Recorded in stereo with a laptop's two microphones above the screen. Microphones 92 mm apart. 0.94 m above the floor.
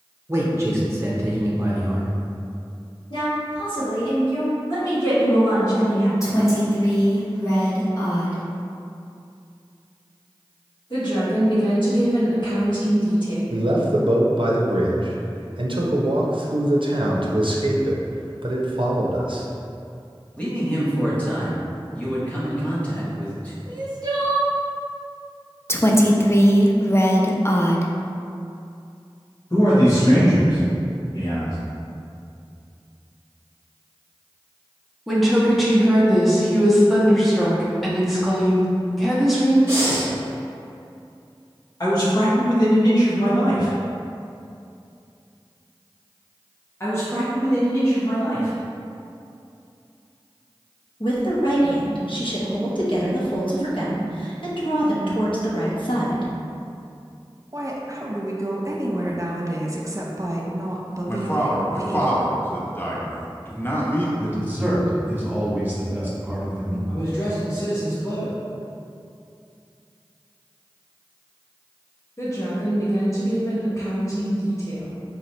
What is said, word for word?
Wait, Jason said, taking him by the arm. Yeah, possibly. And you know, let me get you a lunch anyhow. Twenty-three red odd. The dragon began to give an accounting detail. We left the boat by the bridge and took a walk through the town to escape it, but it followed us. Leaving him for a time, you would come in contact with Twenty-three red odd. Who are these strangers? He asked. When Chokichi heard this, he was thunderstruck and exclaimed, "Can this really be?" I was frightened within an inch of my life. I was frightened within an inch of my life. With the right hand, she should hold together the folds of her gown and draw them towards the right side. Why, how do we go anywhere nowadays except by not believing? My father, my father, said the diagram. Do not mean the dessert is always the best part of him. I was dressed in citizen's clothes. The dragon began to give an accounting detail.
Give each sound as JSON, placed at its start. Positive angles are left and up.
{"t": 0.3, "sound": "a man speaking", "side_deg": -30, "distance_m": 0.8}
{"t": 3.1, "sound": "a woman speaking", "side_deg": 60, "distance_m": 1.7}
{"t": 4.7, "sound": "a woman speaking", "side_deg": 30, "distance_m": 1.9}
{"t": 6.2, "sound": "a woman speaking", "side_deg": 30, "distance_m": 1.0}
{"t": 10.9, "sound": "a woman speaking", "side_deg": 60, "distance_m": 1.6}
{"t": 13.5, "sound": "a man speaking", "side_deg": -65, "distance_m": 0.6}
{"t": 20.4, "sound": "a man speaking", "side_deg": 15, "distance_m": 0.9}
{"t": 23.7, "sound": "crying", "side_deg": -45, "distance_m": 0.7}
{"t": 25.7, "sound": "a woman speaking", "side_deg": 30, "distance_m": 0.5}
{"t": 29.5, "sound": "a man speaking", "side_deg": 35, "distance_m": 1.4}
{"t": 35.1, "sound": "a woman speaking", "side_deg": 0, "distance_m": 0.8}
{"t": 39.7, "sound": "breathing", "side_deg": -30, "distance_m": 1.0}
{"t": 41.8, "sound": "a man speaking", "side_deg": 40, "distance_m": 1.4}
{"t": 46.8, "sound": "a man speaking", "side_deg": 25, "distance_m": 1.1}
{"t": 51.0, "sound": "a woman speaking", "side_deg": 65, "distance_m": 0.9}
{"t": 57.5, "sound": "a woman speaking", "side_deg": -35, "distance_m": 0.7}
{"t": 61.1, "sound": "a man speaking", "side_deg": 25, "distance_m": 0.8}
{"t": 64.2, "sound": "a man speaking", "side_deg": -20, "distance_m": 1.0}
{"t": 66.9, "sound": "a man speaking", "side_deg": 30, "distance_m": 1.0}
{"t": 72.2, "sound": "a woman speaking", "side_deg": 35, "distance_m": 1.0}